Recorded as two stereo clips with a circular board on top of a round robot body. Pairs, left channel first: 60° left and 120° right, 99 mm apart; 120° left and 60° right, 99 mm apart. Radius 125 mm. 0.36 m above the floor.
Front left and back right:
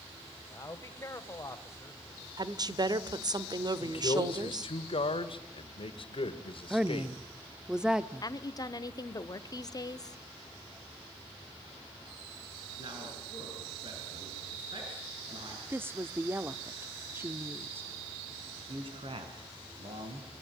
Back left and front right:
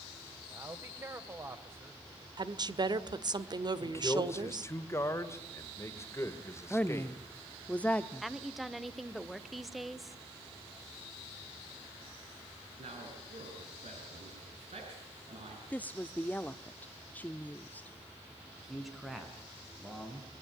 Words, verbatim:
I'll be careful, officer. Hadn't you better put something over your shoulders? Two guards and makes good. Her name was Agnes. Haven't you done anything but work these days? This was the elephant she used. Each craft, long,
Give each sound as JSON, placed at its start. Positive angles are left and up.
{"t": 0.5, "sound": "a man speaking", "azimuth_deg": 0, "distance_m": 2.5}
{"t": 2.4, "sound": "a woman speaking", "azimuth_deg": -90, "distance_m": 1.7}
{"t": 3.8, "sound": "a man speaking", "azimuth_deg": 60, "distance_m": 2.0}
{"t": 6.7, "sound": "a woman speaking", "azimuth_deg": 170, "distance_m": 1.1}
{"t": 8.2, "sound": "a woman speaking", "azimuth_deg": 30, "distance_m": 1.4}
{"t": 12.8, "sound": "a man speaking", "azimuth_deg": -80, "distance_m": 5.5}
{"t": 15.7, "sound": "a woman speaking", "azimuth_deg": -175, "distance_m": 0.9}
{"t": 18.6, "sound": "a man speaking", "azimuth_deg": -150, "distance_m": 4.5}